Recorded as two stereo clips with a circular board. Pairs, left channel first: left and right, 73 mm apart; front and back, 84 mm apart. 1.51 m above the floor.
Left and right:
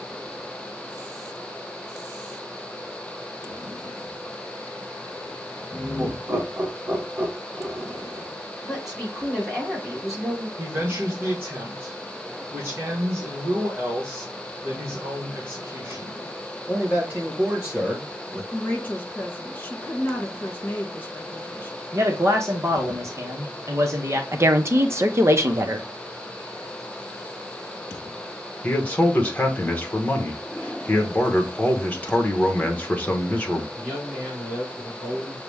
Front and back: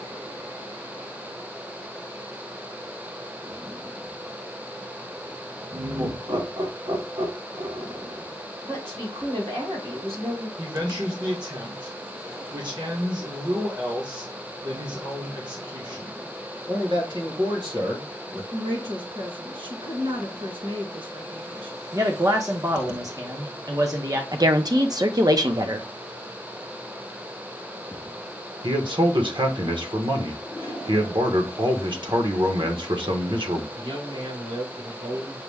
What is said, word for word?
But to be Queen of Araby, there's no... He ventures the attempt, which ends in little else than his own execution. Learning about King Cordstar. In Rachel's presence, she could not have first made this revelation. He had a glass and bottle in his hand, and was in the act... A guaranteed circulation getter. He had sold his happiness for money. He had bartered all his tardy romance for some miserable... The young man lived with a golden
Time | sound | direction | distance
5.7 | laughter | 155° right | 1.2 m
8.6 | a woman speaking | straight behind | 2.5 m
10.6 | a man speaking | 150° right | 1.1 m
16.7 | a man speaking | 160° right | 2.5 m
18.5 | a woman speaking | 155° left | 1.7 m
21.9 | a man speaking | 135° right | 0.7 m
24.3 | a woman speaking | 140° right | 0.6 m
28.6 | a man speaking | 155° left | 0.9 m
33.8 | a man speaking | straight behind | 2 m